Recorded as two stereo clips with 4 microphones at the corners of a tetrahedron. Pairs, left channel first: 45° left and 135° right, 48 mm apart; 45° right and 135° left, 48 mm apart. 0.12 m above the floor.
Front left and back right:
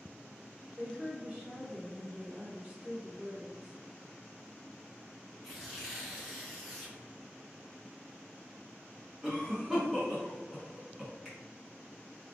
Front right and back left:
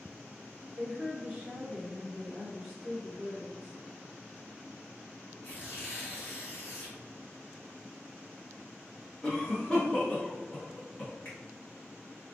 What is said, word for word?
They heard the shouting and they understood the words.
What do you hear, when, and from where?
0.8 s a woman speaking: 165° right, 1.2 m
5.4 s tearing paper: 45° right, 2.0 m
9.2 s a cough: 80° right, 1.2 m
11.2 s a finger snap: 55° right, 1.5 m